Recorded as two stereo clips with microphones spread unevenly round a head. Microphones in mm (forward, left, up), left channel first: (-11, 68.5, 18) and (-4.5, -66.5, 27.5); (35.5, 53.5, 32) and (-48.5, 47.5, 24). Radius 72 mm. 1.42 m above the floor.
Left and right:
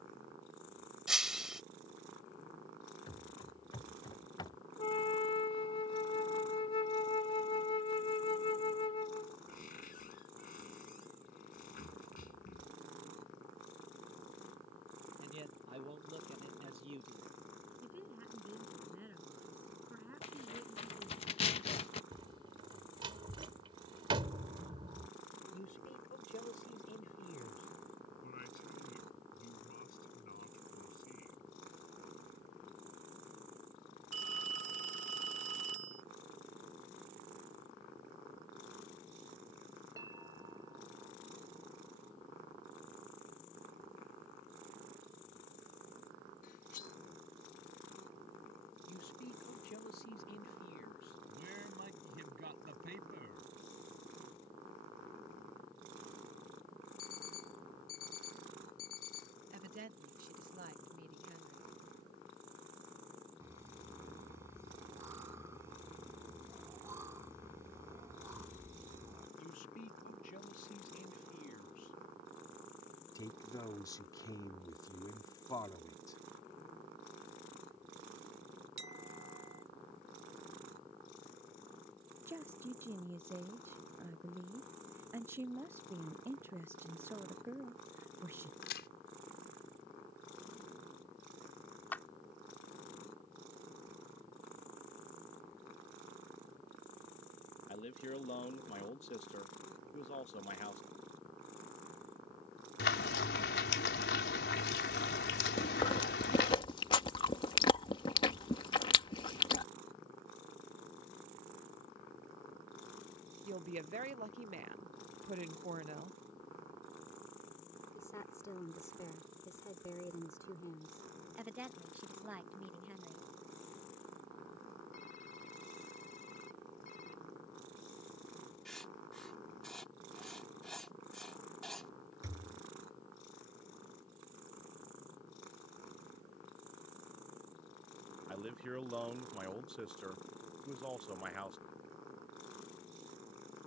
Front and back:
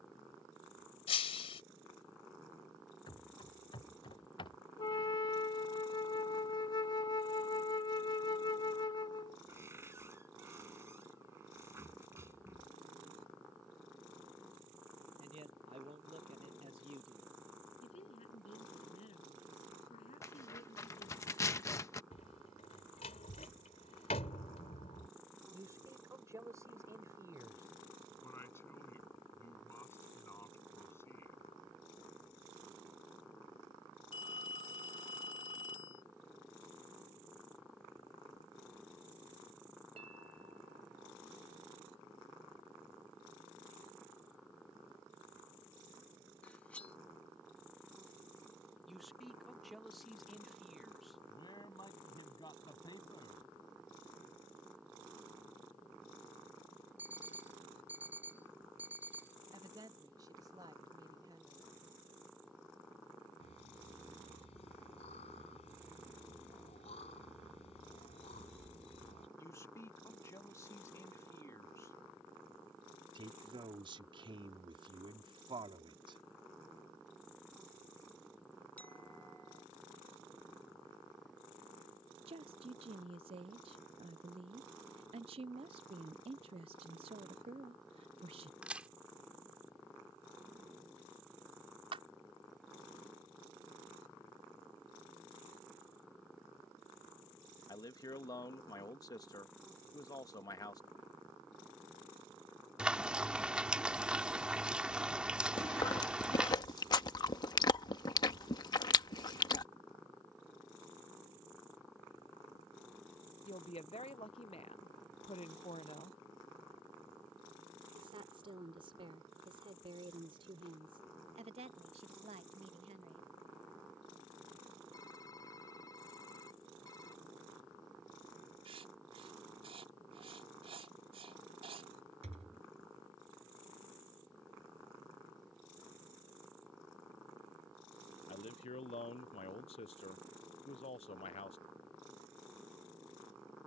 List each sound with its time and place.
1.1 s breaking glass: straight ahead
3.1 s running footsteps: 35° left; by 4.6 s 25° left
4.8 s a flute: 40° left
9.5 s a cupboard door: 125° left
15.2 s a man speaking: 140° right
17.8 s a woman speaking: 10° right
20.2 s tearing paper: 45° left
22.1 s a door slam: 30° right
25.5 s a man speaking: 130° left
28.2 s a woman speaking: 65° left
34.1 s a phone ringing: 50° right
40.0 s a bell: 155° right
46.4 s cutlery clinking: 70° left
48.9 s a man speaking: 95° left
51.3 s a man speaking: 60° right
57.0 s an alarm clock: 115° left
59.5 s a woman speaking: 115° right
63.4 s laughter: 15° right
69.4 s a man speaking: 60° left
73.2 s a man speaking: 160° left
78.8 s a clink: 75° right
82.2 s a woman speaking: 160° right
88.6 s a crack: 105° left
91.9 s a clap: 170° left
97.7 s a man speaking: 50° left
102.8 s frying: 105° left
105.6 s chewing: 35° left
113.5 s a woman speaking: 45° right
118.0 s a woman speaking: 165° left
121.3 s a woman speaking: 165° right
124.9 s typing on a keyboard: 50° left
128.7 s writing: straight behind
132.2 s a thud: 155° right
138.3 s a man speaking: straight ahead